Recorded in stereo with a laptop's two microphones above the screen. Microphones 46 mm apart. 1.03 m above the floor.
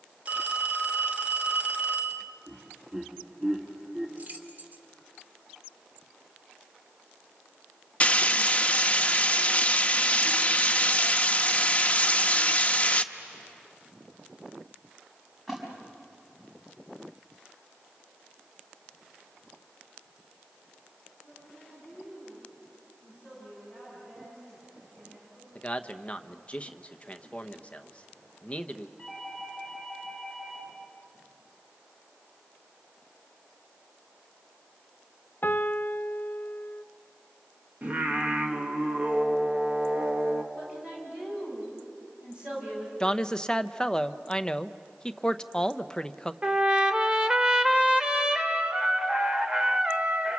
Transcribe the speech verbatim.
The gods are not magicians who transform themselves. Neither do... John is a sad fellow, I know. He courts all the pretty cook.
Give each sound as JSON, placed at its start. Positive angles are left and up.
{"t": 0.2, "sound": "a phone ringing", "side_deg": -40, "distance_m": 1.1}
{"t": 2.5, "sound": "laughter", "side_deg": -25, "distance_m": 3.5}
{"t": 4.2, "sound": "keys jangling", "side_deg": -40, "distance_m": 2.5}
{"t": 8.0, "sound": "frying", "side_deg": 30, "distance_m": 0.8}
{"t": 15.5, "sound": "a splash", "side_deg": -5, "distance_m": 5.5}
{"t": 21.2, "sound": "a woman speaking", "side_deg": -30, "distance_m": 8.0}
{"t": 25.6, "sound": "a man speaking", "side_deg": 30, "distance_m": 0.8}
{"t": 29.0, "sound": "a doorbell", "side_deg": 0, "distance_m": 9.5}
{"t": 35.4, "sound": "a piano", "side_deg": 50, "distance_m": 0.6}
{"t": 37.8, "sound": "singing", "side_deg": -40, "distance_m": 1.7}
{"t": 40.5, "sound": "a woman speaking", "side_deg": -25, "distance_m": 7.5}
{"t": 43.0, "sound": "a woman speaking", "side_deg": 20, "distance_m": 0.5}
{"t": 46.4, "sound": "a trumpet", "side_deg": -20, "distance_m": 1.5}